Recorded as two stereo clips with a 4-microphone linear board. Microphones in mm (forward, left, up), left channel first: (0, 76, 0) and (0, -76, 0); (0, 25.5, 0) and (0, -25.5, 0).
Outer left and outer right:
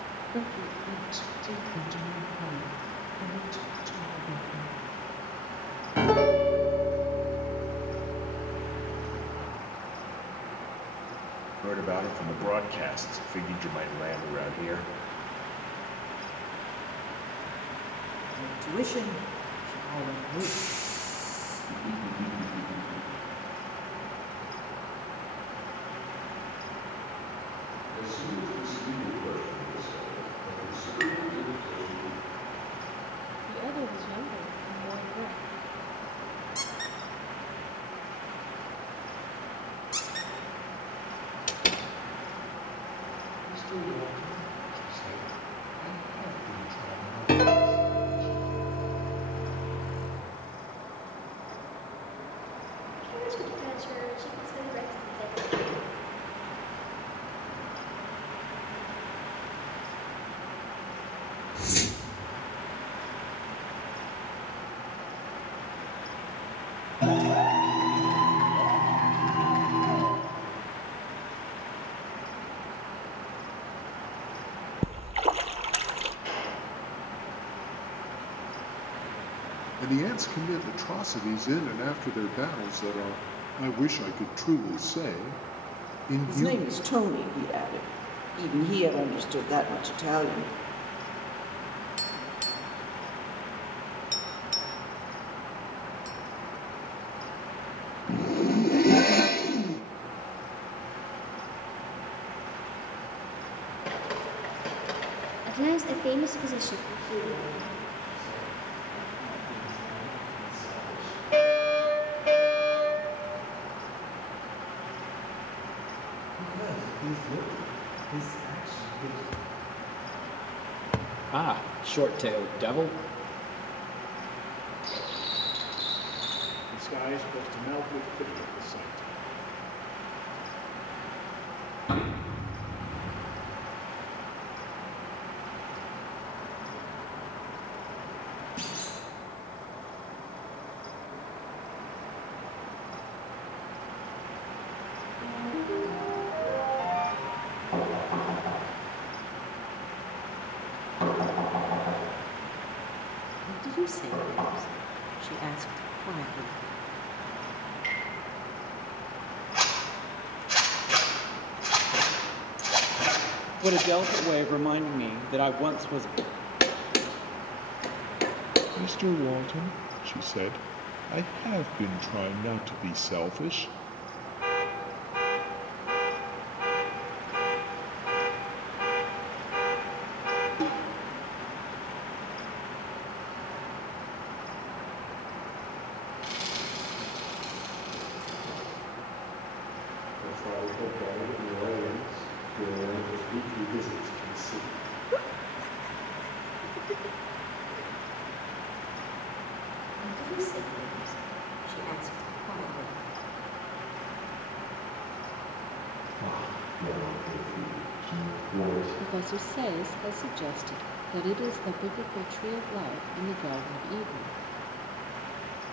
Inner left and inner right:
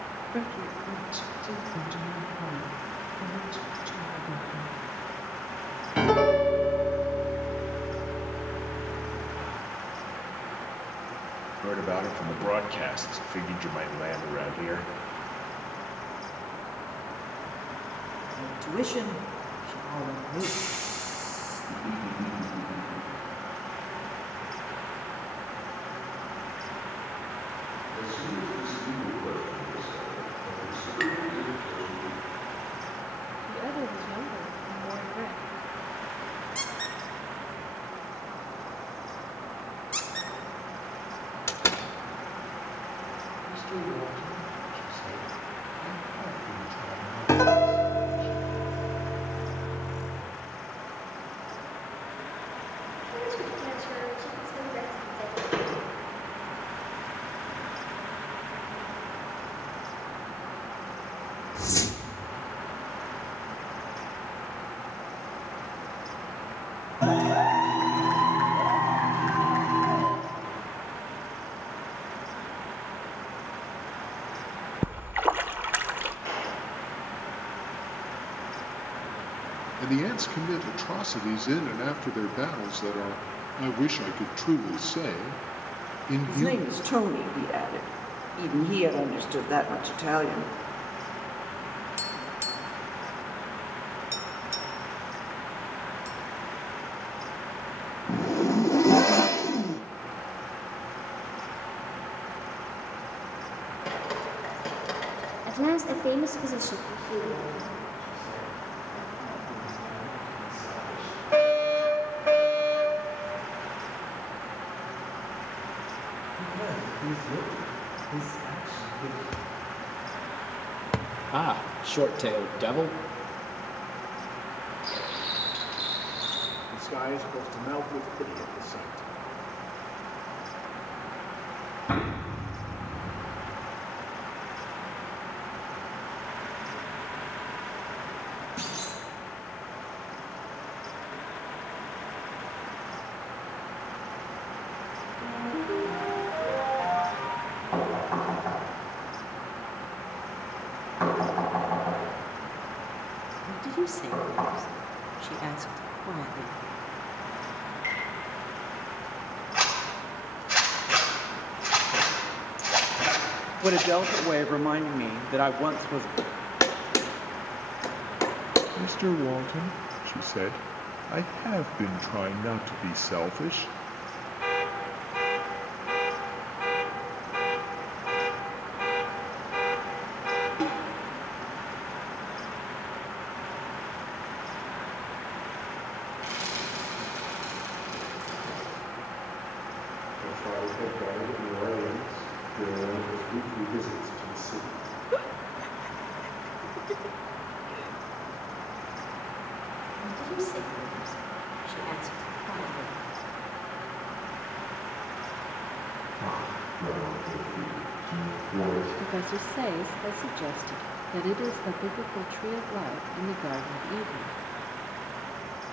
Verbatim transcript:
Practice takes a genuine pride in not teaching everything. Heard about it from the broadcasts. Figured you might land around here. Your tuition shall repay. As soon as this legal question was settled, I considered my education. The other was younger and more direct. Mister Walton, she said, I have been trying my best. Cambridge could catch her, she could spend the rest of the day with me. And the ants commit atrocities in and after their battles that are, I wish I could truly say, inhuman. His name is Tony, he added. Even he had understood that much Italian. I've announced the famous position of Mister Walton, she said. I have been trying not to be selfish. Because if he's looking, his action gives... Ah, short-tailed devil. The sky is supposed to melt with pity at the sight. What did you say, Bibbs? She asked quietly. What a delicate way of reminding me that I once was... Mister Walton, she said, I have been trying not to be selfish. My father had died at New Orleans during one of his weekly visits to the city. What did you say, Bibbs? She asked quietly. Ah, well, if you weren't... Professor Sayce has suggested that it is a biblical tree of life in the Garden of Eden.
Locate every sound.
0.3 s a woman speaking: 30° right (ahead or behind), 1.7 m; by 4.7 s 20° right (ahead or behind), 4 m
6.0 s a piano: 15° right (ahead or behind), 2 m
11.6 s a man speaking: 15° right (ahead or behind), 1.6 m
18.4 s a man speaking: 15° right (ahead or behind), 1.5 m
20.4 s a hiss: 15° left (ahead or behind), 3.5 m
21.7 s laughter: 60° right (ahead or behind), 9 m
27.9 s a man speaking: 25° left (ahead or behind), 8.5 m
31.0 s tapping: centre (ahead or behind), 1.6 m
33.5 s a woman speaking: 30° right (ahead or behind), 1.1 m
36.5 s a squeak: 25° left (ahead or behind), 1.8 m
41.5 s a door slam: 55° left (ahead or behind), 0.9 m
43.4 s a man speaking: 25° left (ahead or behind), 4.5 m
47.3 s a piano: 65° left (ahead or behind), 1.1 m
53.0 s a woman speaking: 50° right (ahead or behind), 7.5 m
55.4 s a door slam: 45° right (ahead or behind), 6.5 m
61.5 s a whoosh: 85° left, 0.9 m
67.0 s a clap: 60° right (ahead or behind), 5 m
74.8 s a splash: 40° right (ahead or behind), 0.5 m
76.2 s a clap: 85° right, 8 m
79.8 s a man speaking: 20° left (ahead or behind), 1.1 m
86.3 s a woman speaking: 35° right (ahead or behind), 1.7 m
92.0 s tapping: 50° right (ahead or behind), 1.1 m
98.1 s a zipper: 75° left (ahead or behind), 0.5 m
103.8 s dripping: 5° right (ahead or behind), 3.5 m
105.5 s a woman speaking: 55° right (ahead or behind), 1.3 m
106.9 s a man speaking: 15° left (ahead or behind), 9 m
111.3 s a fire alarm: 50° right (ahead or behind), 7.5 m
116.4 s a man speaking: 75° right (ahead or behind), 3.5 m
119.3 s a thud: 10° left (ahead or behind), 0.7 m
121.3 s a man speaking: 5° left (ahead or behind), 1.2 m
124.8 s cutlery clinking: 40° right (ahead or behind), 4 m
126.7 s a man speaking: 55° left (ahead or behind), 1.3 m
131.9 s an explosion: 30° left (ahead or behind), 7.5 m
138.6 s a clunk: 55° right (ahead or behind), 5.5 m
145.2 s a ringtone: 50° right (ahead or behind), 4.5 m
147.7 s knocking: 45° right (ahead or behind), 4.5 m
153.5 s a woman speaking: 5° left (ahead or behind), 1.5 m
157.8 s tapping: 60° right (ahead or behind), 9 m
159.5 s a zipper: 40° right (ahead or behind), 4.5 m
163.6 s a woman speaking: 40° right (ahead or behind), 0.9 m
166.2 s hammering: 75° left (ahead or behind), 1.0 m
168.8 s a man speaking: 45° right (ahead or behind), 0.6 m
174.4 s an alarm: 10° right (ahead or behind), 1.6 m
180.6 s a snare drum: 15° right (ahead or behind), 5.5 m
186.2 s frying: 80° right, 8 m
190.2 s a man speaking: 75° right (ahead or behind), 8.5 m
195.1 s a giggle: 15° left (ahead or behind), 0.5 m
200.0 s a woman speaking: 15° left (ahead or behind), 3.5 m
206.2 s a man speaking: 85° right, 5.5 m
209.0 s a woman speaking: 35° right (ahead or behind), 1.0 m